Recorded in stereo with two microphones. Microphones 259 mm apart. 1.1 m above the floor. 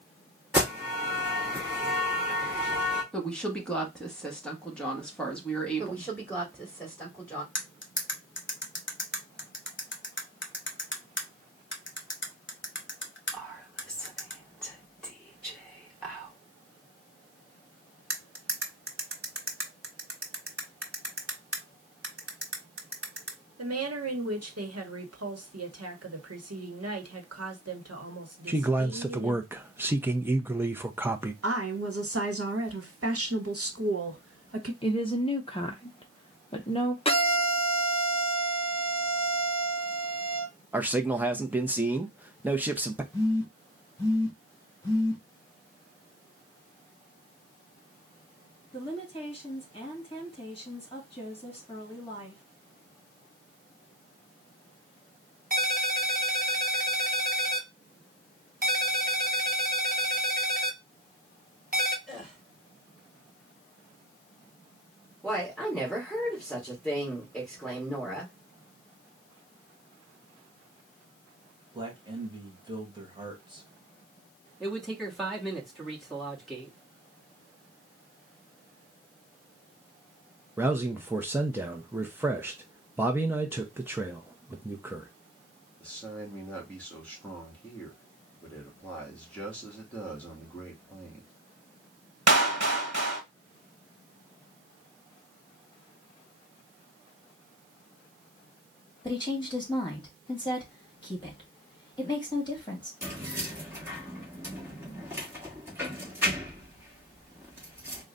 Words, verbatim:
But we shall be glad to assist Uncle John as far as we are able. But we shall be glad to assist Uncle John. Are listening to D J Out. The manner in which they had repulsed the attack of the preceding night had caused them to almost... She glanced at the work, seeking eagerly for copy. I was a sizar at a fashionable school. It is a new kind, but no... Our signal hasn't been seen. No ships have... The limitations and temptations of Joseph's early life. Why, I never heard of such a thing, exclaimed Nora. Black envy filled their hearts. It would take her five minutes to reach the lodge gate. Rousing before sundown, refreshed, Bobby and I took the trail with new courage. The sign may not be so strong here, but it applies just as it does on the Great Plain. But he changed his mind and said, "Keep it. It makes no difference."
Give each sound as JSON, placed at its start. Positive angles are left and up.
{"t": 0.5, "sound": "an alarm", "side_deg": -5, "distance_m": 1.9}
{"t": 3.1, "sound": "a woman speaking", "side_deg": 5, "distance_m": 1.3}
{"t": 5.8, "sound": "a woman speaking", "side_deg": 5, "distance_m": 2.5}
{"t": 7.5, "sound": "cutlery clinking", "side_deg": 45, "distance_m": 1.0}
{"t": 13.3, "sound": "whispering", "side_deg": 5, "distance_m": 2.5}
{"t": 18.1, "sound": "cutlery clinking", "side_deg": -55, "distance_m": 1.1}
{"t": 23.6, "sound": "a woman speaking", "side_deg": -70, "distance_m": 1.0}
{"t": 28.5, "sound": "a man speaking", "side_deg": -10, "distance_m": 0.5}
{"t": 31.4, "sound": "a woman speaking", "side_deg": -60, "distance_m": 1.1}
{"t": 34.8, "sound": "a woman speaking", "side_deg": 20, "distance_m": 0.6}
{"t": 37.0, "sound": "a violin", "side_deg": 20, "distance_m": 0.6}
{"t": 40.7, "sound": "a man speaking", "side_deg": -5, "distance_m": 0.7}
{"t": 43.1, "sound": "a phone buzzing", "side_deg": 10, "distance_m": 1.6}
{"t": 48.7, "sound": "a woman speaking", "side_deg": 20, "distance_m": 2.0}
{"t": 55.5, "sound": "a ringtone", "side_deg": -35, "distance_m": 1.2}
{"t": 62.1, "sound": "a gasp", "side_deg": 0, "distance_m": 2.5}
{"t": 65.2, "sound": "a woman speaking", "side_deg": 0, "distance_m": 2.0}
{"t": 71.7, "sound": "a man speaking", "side_deg": -15, "distance_m": 1.8}
{"t": 74.6, "sound": "a man speaking", "side_deg": 0, "distance_m": 1.6}
{"t": 80.6, "sound": "a man speaking", "side_deg": -10, "distance_m": 0.6}
{"t": 85.8, "sound": "a man speaking", "side_deg": 5, "distance_m": 1.6}
{"t": 92.3, "sound": "a clap", "side_deg": -70, "distance_m": 1.2}
{"t": 99.0, "sound": "a woman speaking", "side_deg": 15, "distance_m": 2.0}
{"t": 103.0, "sound": "keys jangling", "side_deg": -10, "distance_m": 1.4}